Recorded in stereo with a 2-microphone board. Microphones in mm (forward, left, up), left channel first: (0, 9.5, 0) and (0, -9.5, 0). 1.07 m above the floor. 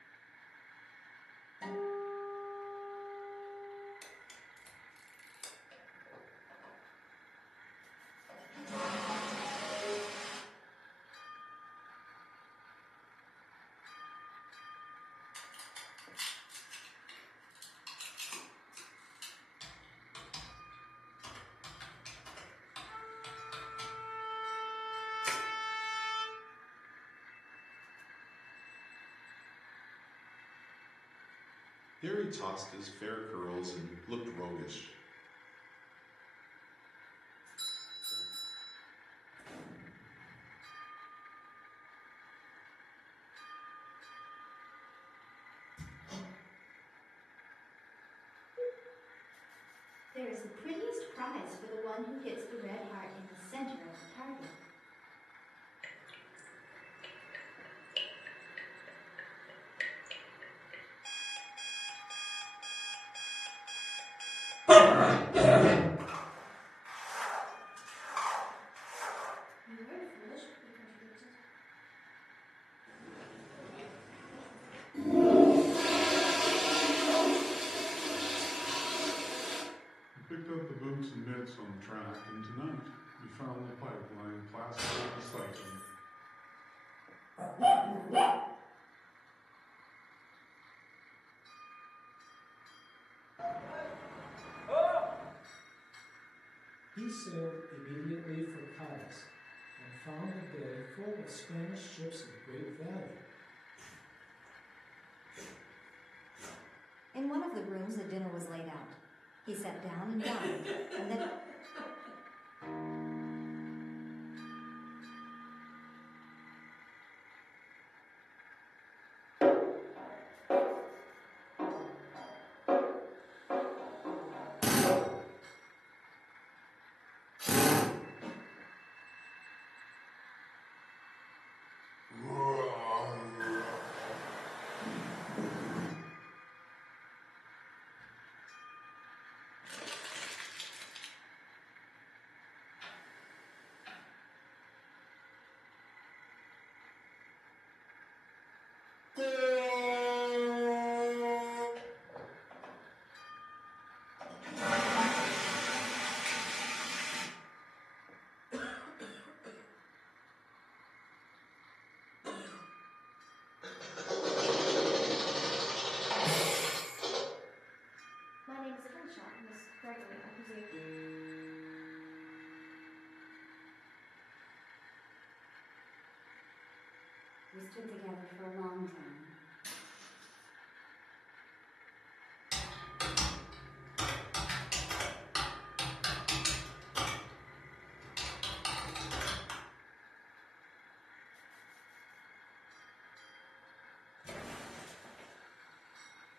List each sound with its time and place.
1.6 s a guitar: 60° right (ahead or behind), 1.5 m
4.0 s a camera shutter: centre (ahead or behind), 0.7 m
5.7 s a toilet flushing: 5° right (ahead or behind), 1.0 m
9.4 s a ringtone: 60° left (ahead or behind), 1.2 m
15.3 s a crack: 15° right (ahead or behind), 1.4 m
19.6 s typing on a keyboard: 35° left (ahead or behind), 0.9 m
22.9 s a trumpet: 40° right (ahead or behind), 1.7 m
25.2 s crushing: 25° left (ahead or behind), 0.5 m
32.0 s a man speaking: 20° right (ahead or behind), 0.5 m
37.5 s a doorbell: 50° left (ahead or behind), 2.0 m
39.3 s a gunshot: 30° left (ahead or behind), 0.5 m
45.8 s hammering: 10° right (ahead or behind), 1.0 m
48.6 s a cowbell: 35° left (ahead or behind), 1.6 m
50.1 s a woman speaking: 45° left (ahead or behind), 1.2 m
55.8 s dripping: 30° left (ahead or behind), 0.5 m
61.0 s an alarm clock: 25° left (ahead or behind), 0.5 m
64.7 s a dog barking: 50° right (ahead or behind), 1.0 m
66.0 s a zipper: 40° right (ahead or behind), 1.8 m
69.7 s a woman speaking: 55° left (ahead or behind), 1.6 m
72.9 s footsteps: 45° right (ahead or behind), 1.7 m; by 74.8 s 15° left (ahead or behind), 1.3 m
74.9 s a toilet flushing: 50° right (ahead or behind), 1.7 m
80.2 s a man speaking: 25° left (ahead or behind), 0.8 m
84.8 s a gunshot: 5° left (ahead or behind), 1.4 m
87.4 s a dog barking: 35° right (ahead or behind), 0.7 m
93.4 s a shout: 10° left (ahead or behind), 0.5 m
97.0 s a man speaking: 25° left (ahead or behind), 0.9 m
103.8 s a whoosh: 35° right (ahead or behind), 1.0 m
107.1 s a woman speaking: 5° left (ahead or behind), 0.5 m
110.2 s a giggle: 10° left (ahead or behind), 1.9 m
112.6 s a guitar: 55° right (ahead or behind), 1.4 m
119.4 s a snare drum: 30° left (ahead or behind), 0.9 m
124.6 s a drill: 5° left (ahead or behind), 0.7 m
128.2 s a snare drum: 35° right (ahead or behind), 1.7 m
132.1 s laughter: 5° left (ahead or behind), 0.5 m
133.4 s a bird: 10° right (ahead or behind), 0.7 m
138.0 s crumpling: 15° left (ahead or behind), 0.5 m
142.8 s ticking: 35° left (ahead or behind), 0.8 m
149.2 s a shout: 35° right (ahead or behind), 0.7 m
151.8 s a toilet flushing: 45° right (ahead or behind), 1.7 m
156.2 s a finger snap: 65° right (ahead or behind), 1.6 m
158.5 s a cough: 20° right (ahead or behind), 0.8 m
163.6 s a drill: 10° left (ahead or behind), 0.6 m
166.2 s breathing: 10° left (ahead or behind), 0.8 m
168.5 s a woman speaking: 20° right (ahead or behind), 0.7 m
170.7 s a guitar: 55° right (ahead or behind), 1.2 m
177.5 s a woman speaking: 35° right (ahead or behind), 1.0 m
179.6 s a dropped coin: 50° left (ahead or behind), 1.5 m
182.5 s typing on a keyboard: 20° right (ahead or behind), 1.1 m
189.5 s crushing: 20° right (ahead or behind), 1.0 m
194.2 s an explosion: 35° right (ahead or behind), 2.0 m